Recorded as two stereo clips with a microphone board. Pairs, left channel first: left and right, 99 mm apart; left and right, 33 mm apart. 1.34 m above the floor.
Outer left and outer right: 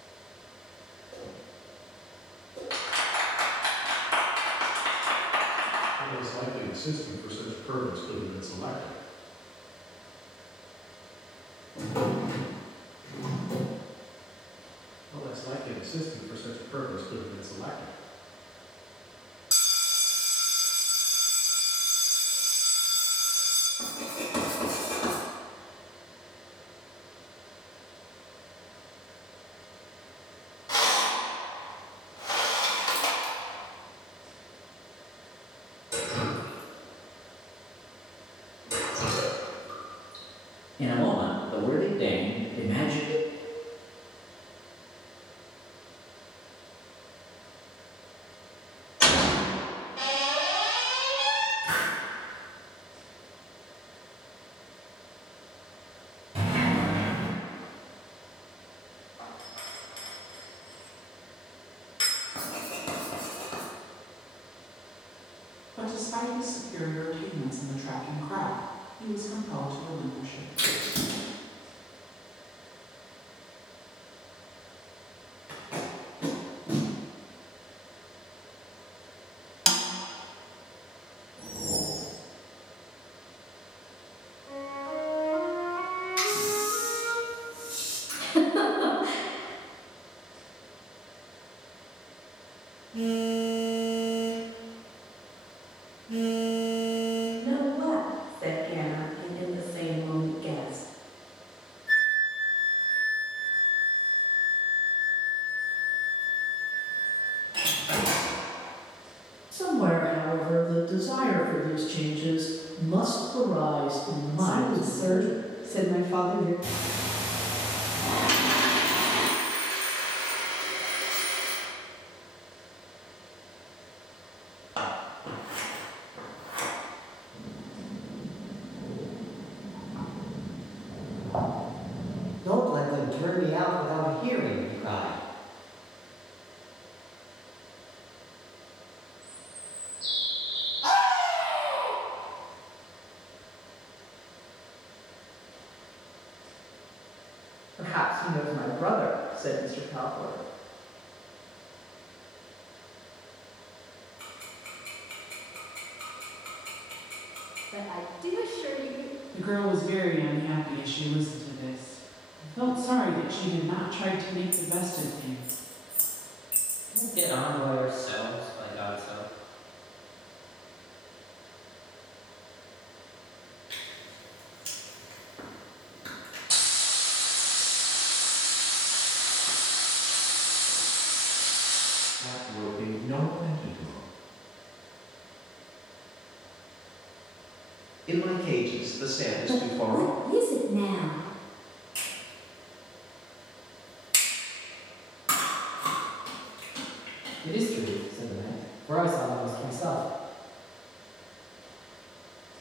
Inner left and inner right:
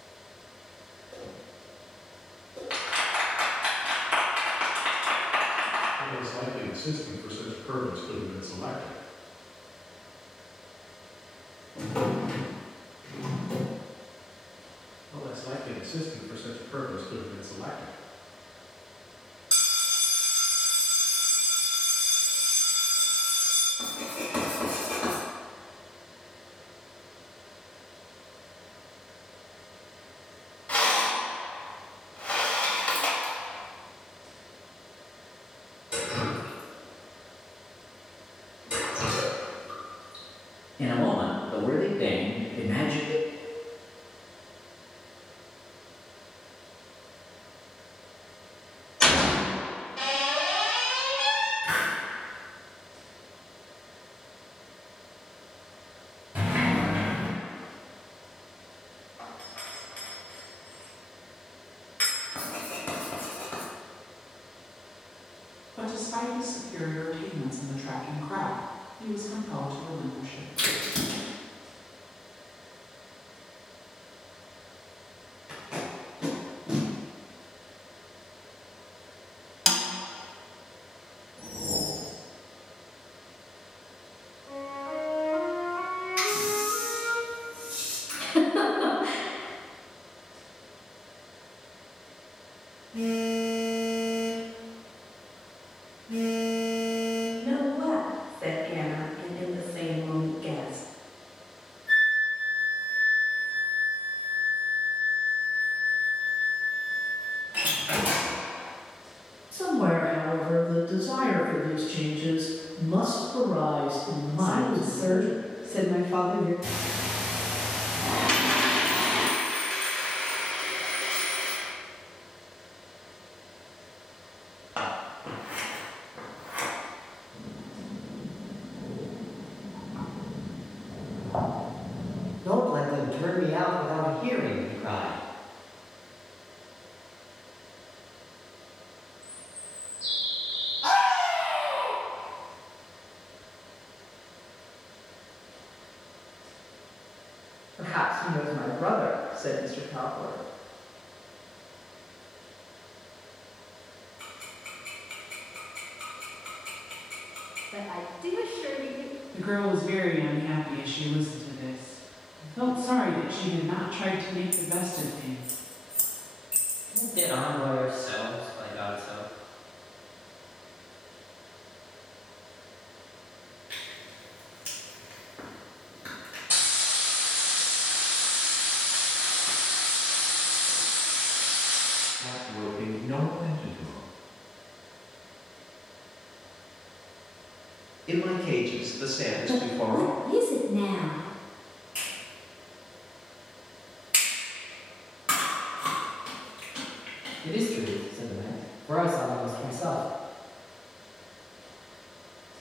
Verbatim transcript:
It's likely the system for such a purpose could have been selected. Well, it's likely the system for such a purpose could have been selected. In a moment, the worthy Dane imagined But despite his superior attainments in the tracking craft, he was compelled to relinquish it. Desire for these changes must arise in the mind of the surgeon, said my father here. Don't let them turn me out without a hearing, he cried. Perhaps he knows my brother, said Mister Cowboy. But I do assure you. The girl was very unhappy as she listened to this. I felt sorry that she had not tried to make the best of things. We'll get on by ourselves, by God's help. That will be no attention to him. In my cages, the stand is too far off. What is it now? It is true, said the man, for I saw the ghost myself.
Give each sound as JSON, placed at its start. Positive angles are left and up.
{"t": 1.1, "sound": "a whoosh", "side_deg": -60, "distance_m": 1.1}
{"t": 2.7, "sound": "a clap", "side_deg": -40, "distance_m": 1.0}
{"t": 6.0, "sound": "a man speaking", "side_deg": -50, "distance_m": 1.2}
{"t": 11.8, "sound": "a drawer", "side_deg": 30, "distance_m": 0.6}
{"t": 15.1, "sound": "a man speaking", "side_deg": -60, "distance_m": 1.5}
{"t": 19.5, "sound": "a bell", "side_deg": 35, "distance_m": 0.9}
{"t": 23.8, "sound": "writing", "side_deg": -45, "distance_m": 1.2}
{"t": 30.7, "sound": "a rattle", "side_deg": 40, "distance_m": 0.5}
{"t": 35.9, "sound": "dripping", "side_deg": -35, "distance_m": 1.2}
{"t": 40.8, "sound": "a man speaking", "side_deg": 65, "distance_m": 0.6}
{"t": 43.1, "sound": "a cowbell", "side_deg": 5, "distance_m": 0.7}
{"t": 49.0, "sound": "a door slam", "side_deg": 10, "distance_m": 1.4}
{"t": 51.6, "sound": "a hiss", "side_deg": -60, "distance_m": 1.2}
{"t": 56.4, "sound": "a sliding door", "side_deg": -85, "distance_m": 0.7}
{"t": 59.2, "sound": "a doorbell", "side_deg": 55, "distance_m": 0.7}
{"t": 62.4, "sound": "writing", "side_deg": 60, "distance_m": 0.8}
{"t": 65.8, "sound": "a woman speaking", "side_deg": 0, "distance_m": 1.1}
{"t": 70.6, "sound": "a crack", "side_deg": 15, "distance_m": 1.4}
{"t": 75.5, "sound": "tape being pulled", "side_deg": -20, "distance_m": 0.6}
{"t": 79.7, "sound": "a snare drum", "side_deg": 0, "distance_m": 0.6}
{"t": 81.4, "sound": "a whoosh", "side_deg": -70, "distance_m": 0.6}
{"t": 84.5, "sound": "a flute", "side_deg": 10, "distance_m": 0.5}
{"t": 86.2, "sound": "a running tap", "side_deg": -50, "distance_m": 1.7}
{"t": 88.1, "sound": "a giggle", "side_deg": 25, "distance_m": 1.1}
{"t": 92.9, "sound": "a phone buzzing", "side_deg": -70, "distance_m": 0.6}
{"t": 97.4, "sound": "a woman speaking", "side_deg": -50, "distance_m": 1.4}
{"t": 101.9, "sound": "a flute", "side_deg": 0, "distance_m": 1.6}
{"t": 107.5, "sound": "a door slam", "side_deg": -55, "distance_m": 0.7}
{"t": 109.5, "sound": "a man speaking", "side_deg": -50, "distance_m": 1.7}
{"t": 114.4, "sound": "a woman speaking", "side_deg": -30, "distance_m": 1.2}
{"t": 116.6, "sound": "breathing", "side_deg": -10, "distance_m": 1.5}
{"t": 118.3, "sound": "a dropped coin", "side_deg": 25, "distance_m": 0.8}
{"t": 124.8, "sound": "scissors", "side_deg": -55, "distance_m": 0.6}
{"t": 127.3, "sound": "breathing", "side_deg": -35, "distance_m": 0.8}
{"t": 132.4, "sound": "a man speaking", "side_deg": -60, "distance_m": 0.7}
{"t": 139.2, "sound": "a bird", "side_deg": -45, "distance_m": 1.6}
{"t": 140.8, "sound": "a scream", "side_deg": 35, "distance_m": 0.6}
{"t": 147.8, "sound": "a woman speaking", "side_deg": -20, "distance_m": 0.9}
{"t": 154.2, "sound": "ticking", "side_deg": -15, "distance_m": 1.2}
{"t": 157.7, "sound": "a woman speaking", "side_deg": -40, "distance_m": 0.5}
{"t": 159.3, "sound": "a woman speaking", "side_deg": -45, "distance_m": 1.0}
{"t": 164.5, "sound": "keys jangling", "side_deg": -15, "distance_m": 0.6}
{"t": 166.9, "sound": "a man speaking", "side_deg": -80, "distance_m": 0.9}
{"t": 173.7, "sound": "tearing paper", "side_deg": -65, "distance_m": 1.0}
{"t": 176.5, "sound": "frying", "side_deg": -60, "distance_m": 1.0}
{"t": 182.2, "sound": "a man speaking", "side_deg": -55, "distance_m": 1.6}
{"t": 188.1, "sound": "a man speaking", "side_deg": -10, "distance_m": 0.9}
{"t": 189.5, "sound": "a woman speaking", "side_deg": -20, "distance_m": 0.7}
{"t": 191.9, "sound": "a clap", "side_deg": -45, "distance_m": 1.2}
{"t": 195.3, "sound": "chewing", "side_deg": -30, "distance_m": 1.3}
{"t": 197.4, "sound": "a man speaking", "side_deg": -45, "distance_m": 1.1}